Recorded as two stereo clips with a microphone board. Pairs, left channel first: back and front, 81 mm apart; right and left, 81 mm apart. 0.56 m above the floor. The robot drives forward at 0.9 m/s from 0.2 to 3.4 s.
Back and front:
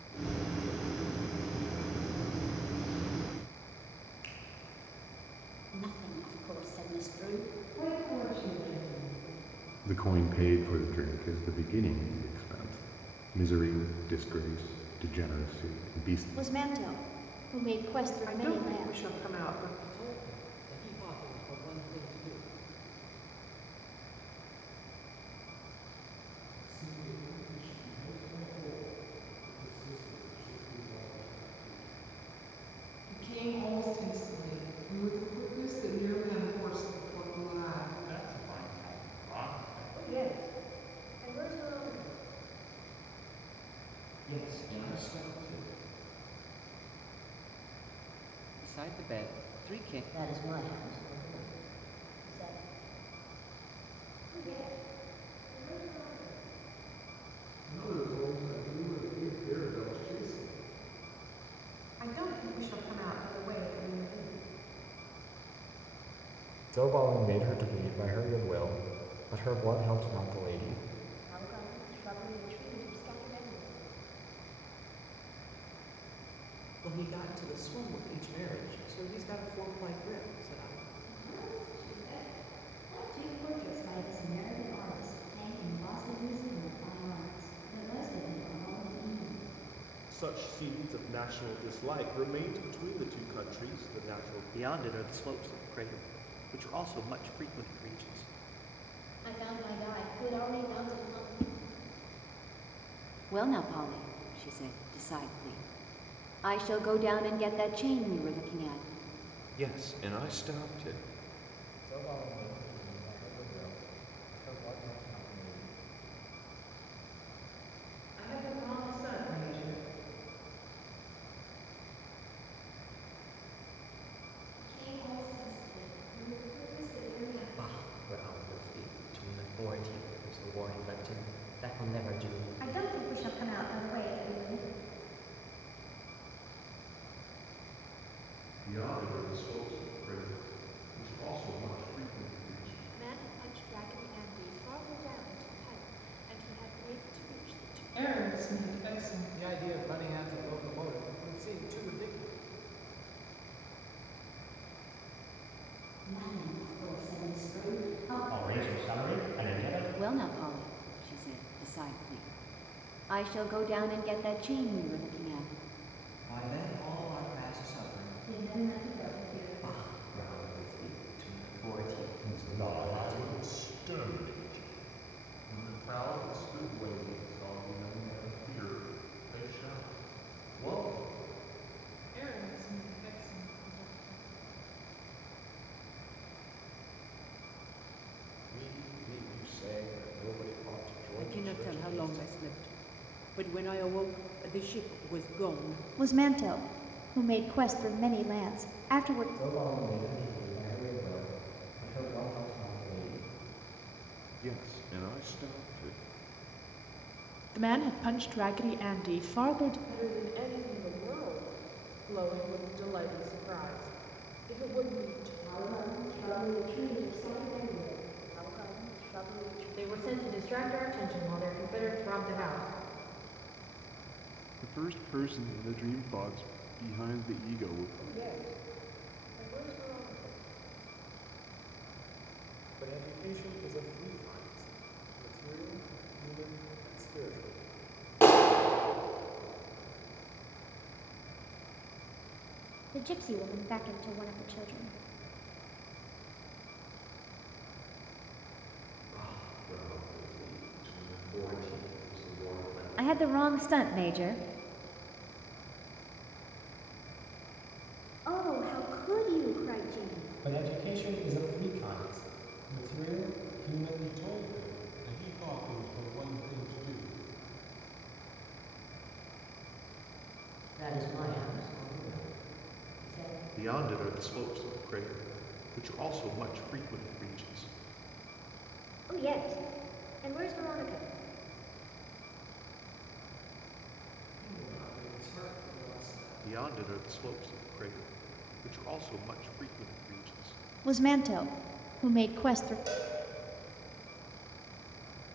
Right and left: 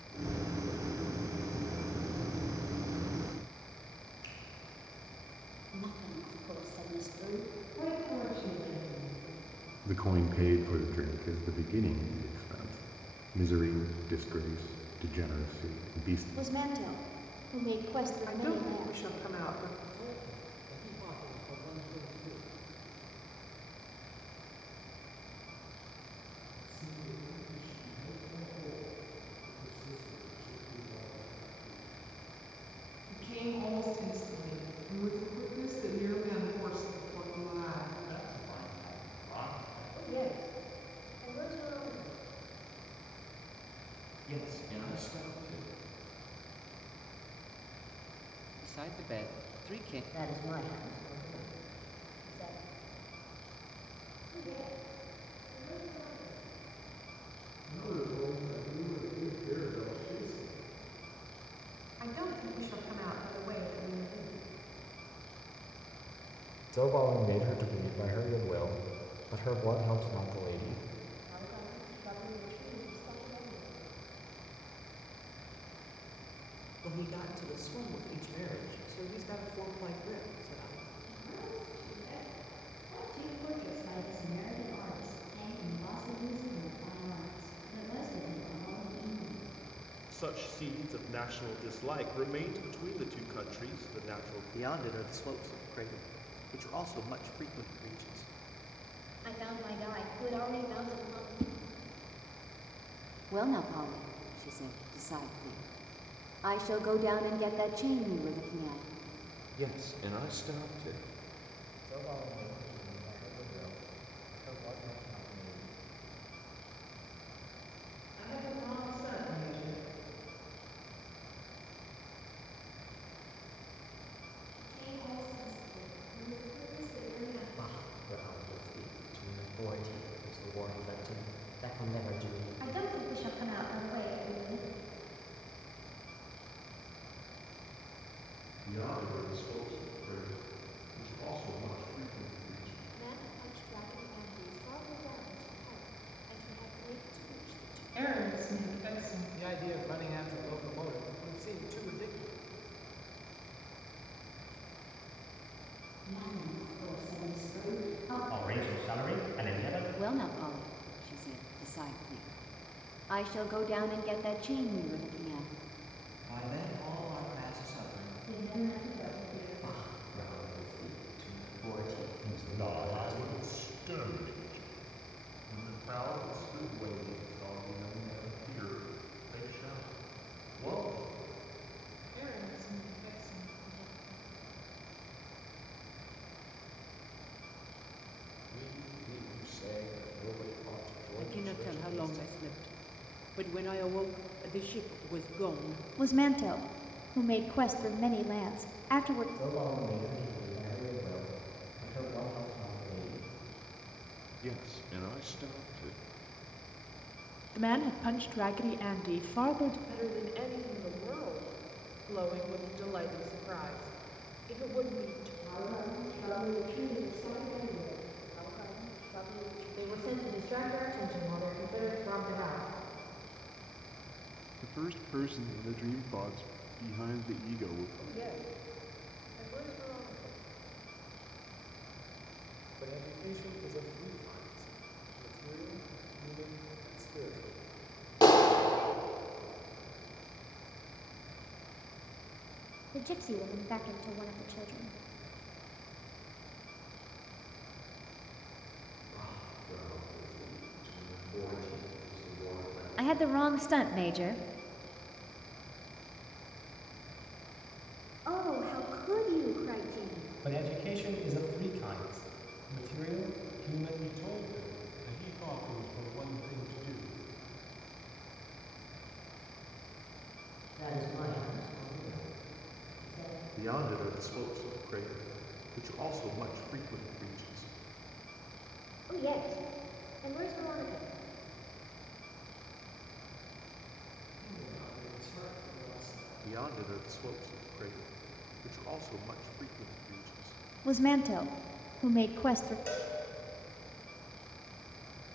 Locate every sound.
4.2 s a finger snap: 120° right, 2.5 m
5.7 s a woman speaking: 80° left, 2.5 m
7.8 s a woman speaking: 135° right, 4.5 m
9.8 s a man speaking: 130° left, 1.0 m
16.4 s a woman speaking: 80° left, 1.5 m
18.3 s a woman speaking: 125° right, 1.6 m
19.8 s a man speaking: 95° left, 1.7 m
26.6 s a man speaking: 75° right, 5 m
33.1 s a woman speaking: 165° left, 6 m
38.0 s a man speaking: 75° right, 3.5 m
40.0 s a woman speaking: 55° right, 3 m
44.3 s a man speaking: 175° right, 4 m
48.6 s a man speaking: 25° left, 0.9 m
50.1 s a woman speaking: 25° right, 2.5 m
54.3 s a woman speaking: 70° right, 4.5 m
57.7 s a man speaking: 80° right, 6.5 m
62.0 s a woman speaking: 45° left, 2.5 m
66.7 s a man speaking: 55° right, 1.4 m
71.3 s a woman speaking: 75° left, 3.5 m
76.8 s a woman speaking: 135° right, 1.6 m
81.1 s a woman speaking: 145° right, 7 m
83.1 s a woman speaking: 125° right, 4.5 m
90.1 s a man speaking: 5° right, 1.3 m
94.5 s a man speaking: 55° right, 0.9 m
99.2 s a woman speaking: 165° left, 2.5 m
101.4 s a whoosh: 120° left, 0.6 m
103.3 s a woman speaking: 110° left, 1.0 m
109.6 s a man speaking: 80° left, 1.3 m
111.9 s a man speaking: 140° left, 2 m
118.2 s a woman speaking: 80° right, 7.5 m
124.6 s a woman speaking: 155° right, 5.5 m
127.6 s a man speaking: 75° right, 2.5 m
132.6 s a woman speaking: 125° left, 3.5 m
138.7 s a man speaking: 105° right, 7 m
142.9 s a woman speaking: 75° right, 1.5 m
147.9 s a woman speaking: 155° left, 3.5 m
149.3 s a man speaking: 45° right, 2 m
156.1 s a woman speaking: 125° right, 4 m
158.3 s a man speaking: 25° right, 3 m
160.0 s a woman speaking: 35° right, 1.1 m
166.3 s a man speaking: 140° left, 4 m
168.3 s a woman speaking: 50° right, 6.5 m
169.6 s a man speaking: 120° right, 4 m
172.2 s a man speaking: 35° left, 2.5 m
175.5 s a man speaking: 145° left, 3.5 m
182.1 s a woman speaking: 120° left, 2 m
188.5 s a man speaking: 65° right, 1.8 m
191.2 s a woman speaking: 140° right, 0.7 m
196.0 s a woman speaking: 40° right, 0.8 m
199.4 s a man speaking: 145° right, 2.5 m
204.4 s a man speaking: 15° left, 0.8 m
207.6 s a woman speaking: 60° right, 0.6 m
209.9 s a woman speaking: 10° left, 1.9 m
215.4 s a woman speaking: 140° right, 6 m
218.3 s a woman speaking: 75° right, 2.5 m
219.8 s a woman speaking: 80° left, 1.8 m
224.6 s a man speaking: 40° left, 0.6 m
228.0 s a woman speaking: 10° right, 2.5 m
232.8 s a man speaking: 50° left, 1.7 m
238.2 s a clap: 120° right, 0.9 m
242.9 s a woman speaking: 125° right, 0.9 m
249.1 s a man speaking: 70° right, 7 m
253.0 s a woman speaking: 5° right, 0.6 m
258.2 s a woman speaking: 140° left, 1.3 m
260.4 s a man speaking: 10° left, 2.5 m
264.0 s a man speaking: 30° right, 3 m
270.8 s a woman speaking: 95° right, 4.5 m
273.6 s a man speaking: 75° left, 1.7 m
279.1 s a woman speaking: 90° right, 2.0 m
284.4 s a man speaking: 110° right, 6 m
286.4 s a man speaking: 70° left, 0.9 m
290.9 s a woman speaking: 100° right, 0.6 m
292.9 s a cowbell: 30° right, 2.5 m